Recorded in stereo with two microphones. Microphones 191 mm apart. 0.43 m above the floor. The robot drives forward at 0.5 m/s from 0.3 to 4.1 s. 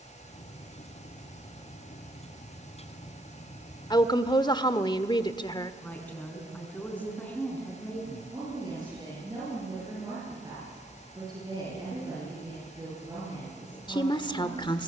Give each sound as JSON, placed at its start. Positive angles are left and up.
{"t": 3.9, "sound": "a woman speaking", "side_deg": 20, "distance_m": 0.9}
{"t": 5.8, "sound": "a woman speaking", "side_deg": 10, "distance_m": 5.0}
{"t": 8.3, "sound": "a woman speaking", "side_deg": -20, "distance_m": 8.0}
{"t": 13.9, "sound": "a woman speaking", "side_deg": 25, "distance_m": 1.1}